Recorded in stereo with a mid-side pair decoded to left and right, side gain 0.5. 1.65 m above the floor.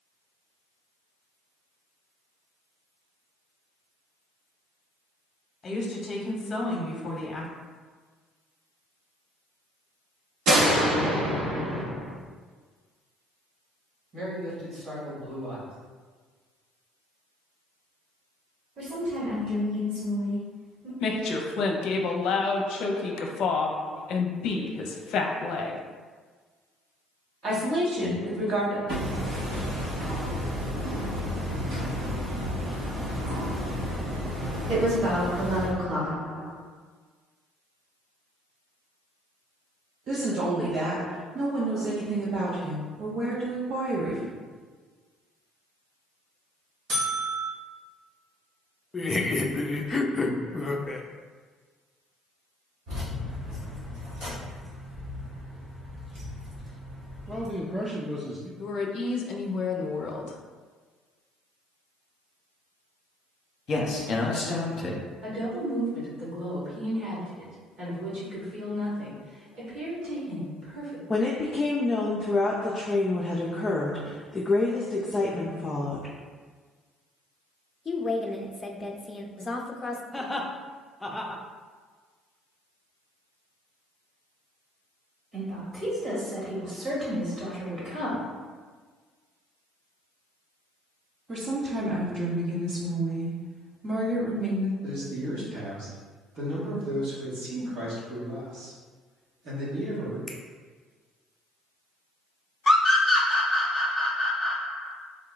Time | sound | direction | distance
5.6 | a woman speaking | 30° left | 1.0 m
10.5 | a door slam | 65° right | 1.3 m
14.1 | a man speaking | 50° right | 1.9 m
18.8 | a woman speaking | 45° right | 1.6 m
21.0 | a woman speaking | 60° left | 0.6 m
27.4 | a woman speaking | 50° right | 1.2 m
28.9 | hammering | 65° right | 1.5 m
34.7 | a woman speaking | 65° right | 1.6 m
40.1 | a woman speaking | 55° right | 0.8 m
46.9 | a buzzer | 50° right | 1.9 m
48.9 | laughter | 25° left | 0.5 m
52.9 | keys jangling | 60° right | 1.9 m
57.3 | a man speaking | 5° right | 0.6 m
58.6 | a woman speaking | 45° left | 0.5 m
63.7 | a man speaking | 45° left | 0.9 m
65.2 | a woman speaking | 60° right | 2.0 m
71.1 | a woman speaking | 25° left | 0.6 m
77.8 | a woman speaking | 25° left | 0.6 m
80.1 | laughter | 15° left | 0.7 m
85.3 | a woman speaking | 45° right | 1.8 m
91.3 | a woman speaking | 35° right | 1.1 m
94.8 | a man speaking | 60° right | 1.6 m
100.3 | a finger snap | 15° right | 0.7 m
102.7 | a scream | 5° right | 0.6 m